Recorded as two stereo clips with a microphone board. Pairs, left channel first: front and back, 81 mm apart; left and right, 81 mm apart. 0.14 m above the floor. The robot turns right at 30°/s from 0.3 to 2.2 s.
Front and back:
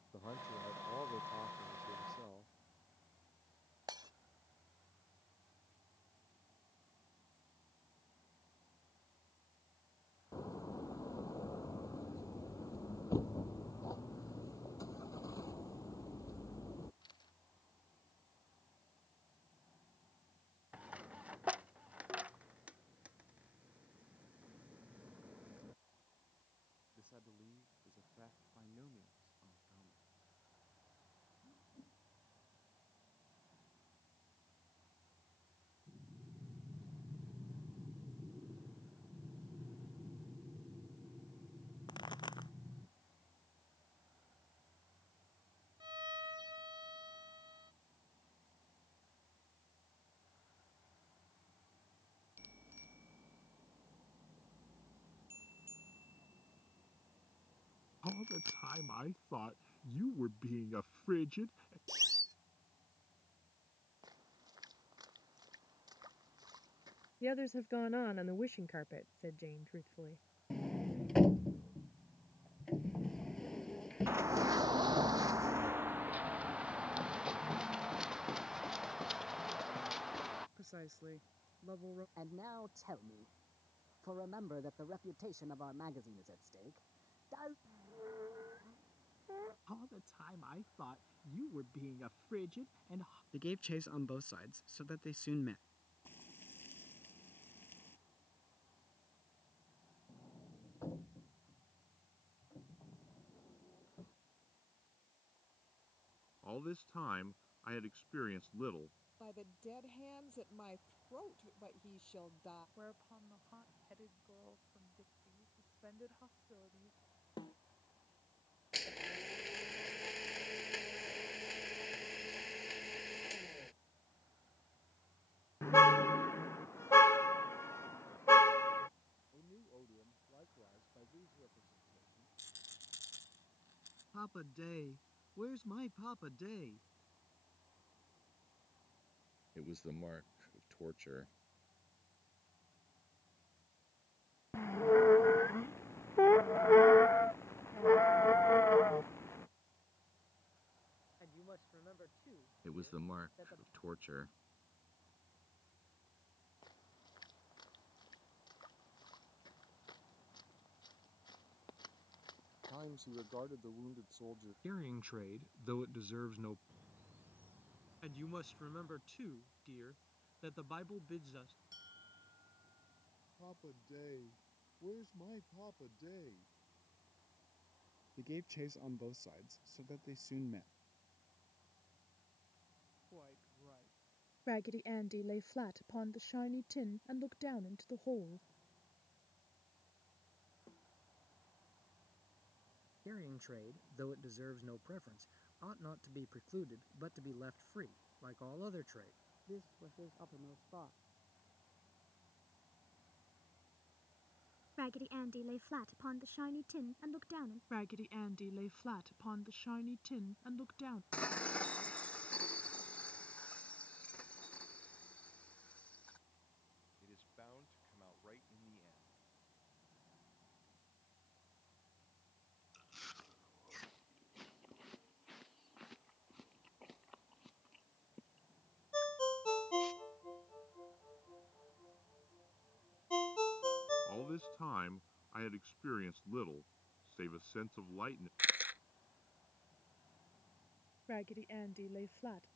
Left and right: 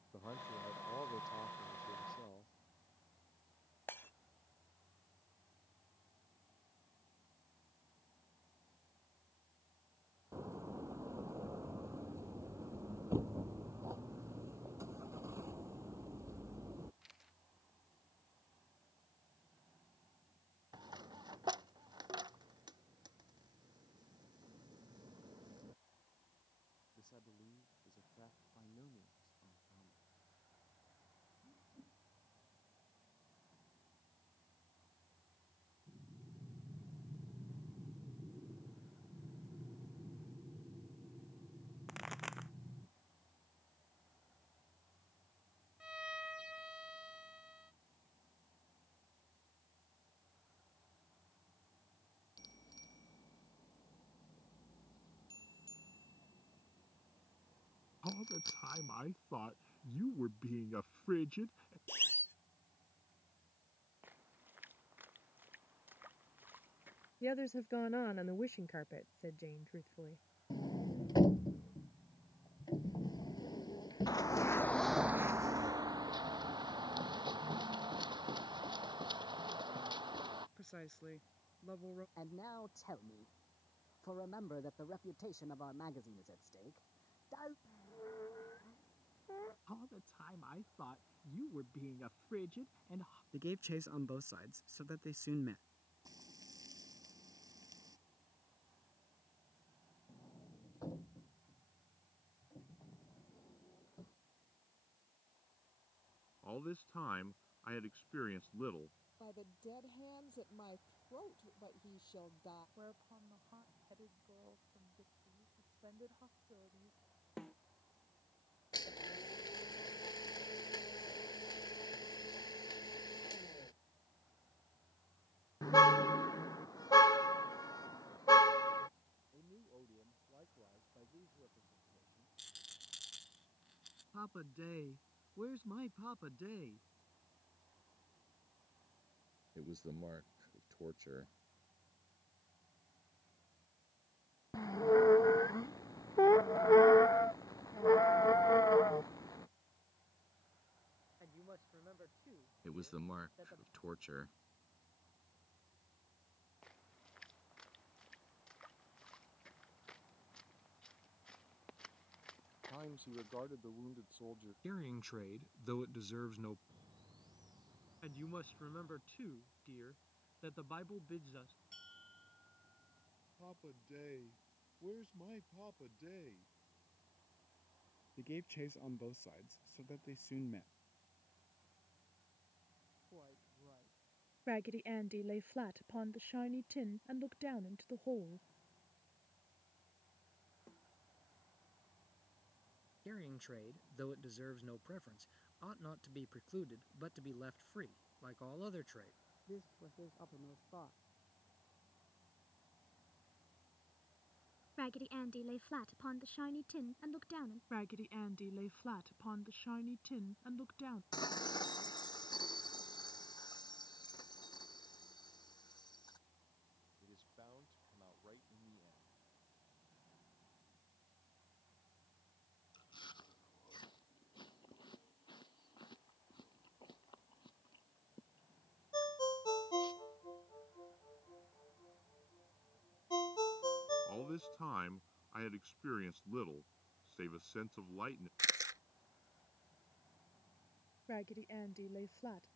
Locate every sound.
0.1 s a man speaking: 30° left; by 2.5 s 90° left
3.9 s breaking glass: 155° left
10.3 s a door slam: 40° right
17.0 s a camera shutter: 5° right
20.7 s a dropped coin: 110° right
26.9 s a man speaking: 105° left
31.4 s a whoosh: 5° left
35.9 s breathing: 135° right
41.9 s a pop: straight ahead
45.8 s a violin: 170° right
52.4 s a bicycle bell: 120° left
58.0 s a man speaking: 50° left
61.9 s a siren: 145° left
64.0 s a splash: 155° right
67.2 s a woman speaking: 45° left
70.5 s a sliding door: 80° left
74.1 s running footsteps: 125° left; by 80.5 s 95° right
80.6 s a woman speaking: 175° left
82.2 s a man speaking: 135° left
87.7 s a squeak: 135° left
89.7 s a man speaking: 115° left
93.3 s a man speaking: 65° right
96.0 s frying: 60° right
100.1 s a sliding door: 50° left
106.4 s a man speaking: 50° left
109.2 s a woman speaking: 80° left
112.8 s a woman speaking: 105° right
117.4 s a snare drum: 5° left
118.7 s a blender: 90° left
125.6 s a car horn: 55° left
129.3 s a man speaking: 40° right
132.4 s a rattle: 175° right
134.1 s a man speaking: 65° right
139.6 s a man speaking: 95° right
144.5 s a squeak: 50° left
151.2 s a woman speaking: 45° right
152.6 s a man speaking: 160° right
156.6 s a splash: 10° left
162.7 s a man speaking: 160° right
164.6 s a man speaking: straight behind
166.7 s a bird: 120° right
168.0 s a woman speaking: 80° left
171.7 s a bell: 170° left
173.4 s a man speaking: 15° right
178.2 s a man speaking: 145° left
183.1 s a woman speaking: 110° right
184.5 s a woman speaking: 25° right
190.7 s a snare drum: 30° left
193.1 s a man speaking: straight behind
199.5 s a man speaking: 135° left
204.8 s a woman speaking: 150° left
207.7 s a woman speaking: 55° left
211.1 s dishes clattering: 70° left
217.0 s a man speaking: 70° right
222.7 s chewing: 90° left
228.9 s a ringtone: 75° left
234.1 s a man speaking: 15° right
238.4 s a camera shutter: 120° right
241.1 s a woman speaking: 50° left